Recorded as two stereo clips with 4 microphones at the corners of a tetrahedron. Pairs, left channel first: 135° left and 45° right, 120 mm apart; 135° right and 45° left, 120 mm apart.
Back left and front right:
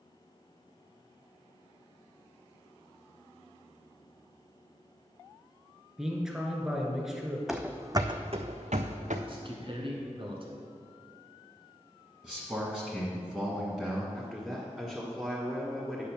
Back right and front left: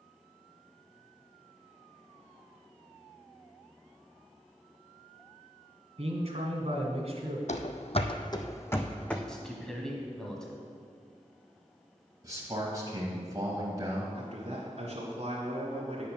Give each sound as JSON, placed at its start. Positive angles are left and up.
{"t": 6.0, "sound": "a man speaking", "azimuth_deg": 40, "distance_m": 1.8}
{"t": 7.5, "sound": "running footsteps", "azimuth_deg": -130, "distance_m": 0.7}
{"t": 9.3, "sound": "a man speaking", "azimuth_deg": -50, "distance_m": 1.3}
{"t": 12.2, "sound": "a man speaking", "azimuth_deg": 35, "distance_m": 1.6}
{"t": 14.1, "sound": "a man speaking", "azimuth_deg": 35, "distance_m": 1.7}